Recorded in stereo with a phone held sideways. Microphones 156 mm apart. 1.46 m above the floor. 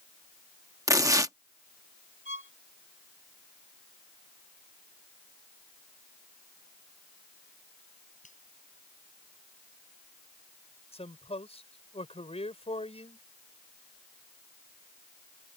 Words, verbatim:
Some post or career for you?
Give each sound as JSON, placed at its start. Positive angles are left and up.
{"t": 0.9, "sound": "tearing paper", "side_deg": -20}
{"t": 2.2, "sound": "a violin", "side_deg": -60}
{"t": 8.2, "sound": "a finger snap", "side_deg": 55}
{"t": 10.9, "sound": "a man speaking", "side_deg": 40}